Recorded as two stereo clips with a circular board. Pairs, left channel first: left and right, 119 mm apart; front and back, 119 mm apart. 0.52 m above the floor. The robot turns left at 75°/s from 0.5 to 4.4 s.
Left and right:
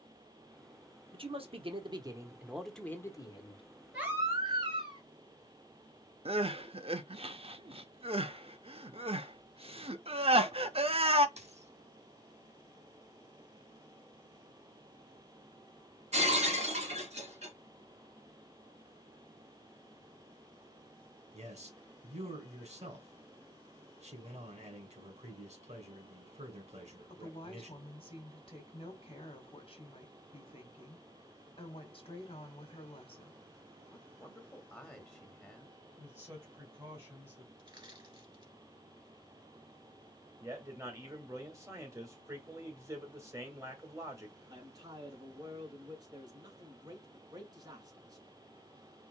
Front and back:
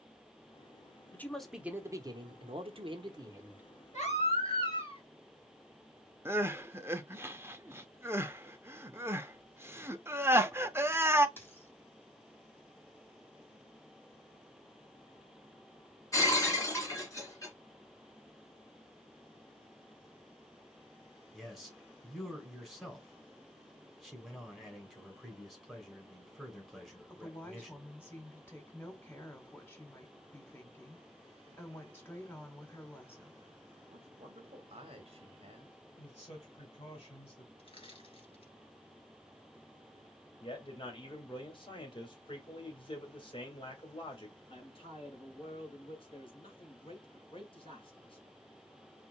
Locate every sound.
1.1 s a man speaking: 65° right, 1.0 m; by 3.6 s 105° left, 1.0 m
3.9 s a baby crying: 10° right, 3 m; by 5.0 s 45° right, 3 m
6.2 s crying: 115° right, 0.6 m
11.4 s a dropped coin: 70° right, 1.6 m
16.1 s breaking glass: 65° right, 2.5 m
21.3 s a man speaking: 90° right, 2 m
27.1 s a woman speaking: 70° left, 1.8 m
33.9 s a man speaking: 165° left, 1.3 m
36.0 s a man speaking: 35° right, 2 m
37.6 s crushing: 40° right, 2.5 m
40.4 s a man speaking: 30° right, 2.0 m
44.5 s a man speaking: 40° right, 2.5 m